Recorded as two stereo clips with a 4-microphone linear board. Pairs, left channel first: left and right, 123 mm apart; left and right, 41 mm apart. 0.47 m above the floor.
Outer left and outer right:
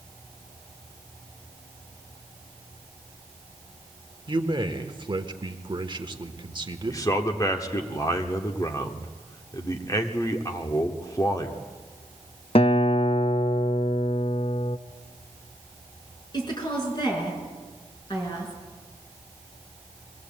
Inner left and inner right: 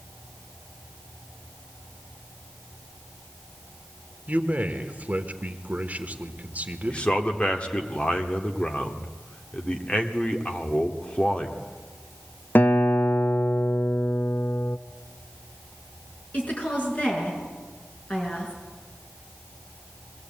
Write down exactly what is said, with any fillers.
You may, Fletchby graciously conceded. He saw the basket lying on the ground, and the angry owl clawing. Is the cause there? I asked.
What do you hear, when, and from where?
4.3 s a man speaking: 40° right (ahead or behind), 1.2 m
6.9 s a man speaking: 30° left (ahead or behind), 1.2 m
12.6 s a guitar: 50° left (ahead or behind), 0.5 m
16.3 s a woman speaking: 35° left (ahead or behind), 5 m